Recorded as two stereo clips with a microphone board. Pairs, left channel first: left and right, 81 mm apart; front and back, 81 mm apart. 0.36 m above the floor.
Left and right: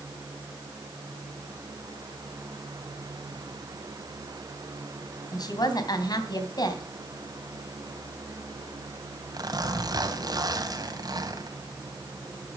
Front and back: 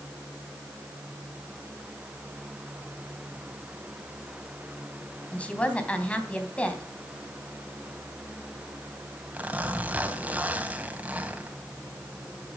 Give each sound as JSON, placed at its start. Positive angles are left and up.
{"t": 5.3, "sound": "a woman speaking", "azimuth_deg": 75, "distance_m": 2.5}
{"t": 9.3, "sound": "a zipper", "azimuth_deg": -110, "distance_m": 2.0}